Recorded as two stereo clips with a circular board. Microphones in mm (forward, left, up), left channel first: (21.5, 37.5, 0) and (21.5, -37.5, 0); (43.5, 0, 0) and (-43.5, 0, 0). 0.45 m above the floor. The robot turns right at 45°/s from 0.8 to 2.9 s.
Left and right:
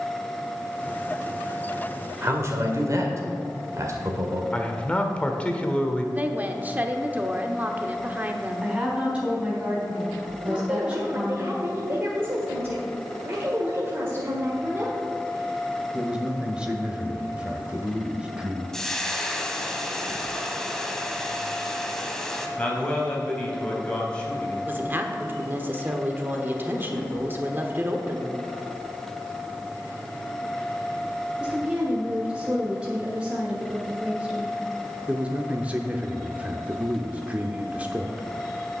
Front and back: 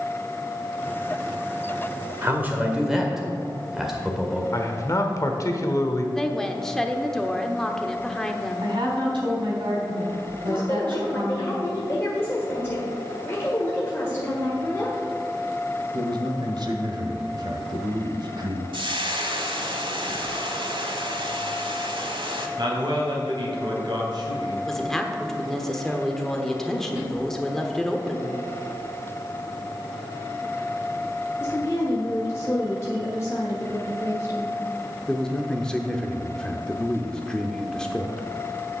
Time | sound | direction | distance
2.2 | a man speaking | 130° right | 1.9 m
4.5 | a man speaking | 25° left | 1.2 m
6.2 | a woman speaking | 75° right | 0.8 m
8.6 | a woman speaking | 165° right | 4 m
10.5 | a woman speaking | 50° right | 1.6 m
15.9 | a man speaking | 165° right | 1.5 m
18.7 | frying | 175° left | 1.1 m
22.6 | a man speaking | 165° left | 3 m
24.7 | a woman speaking | 80° right | 1.1 m
31.4 | a woman speaking | 25° right | 1.2 m
35.1 | a man speaking | 65° right | 0.7 m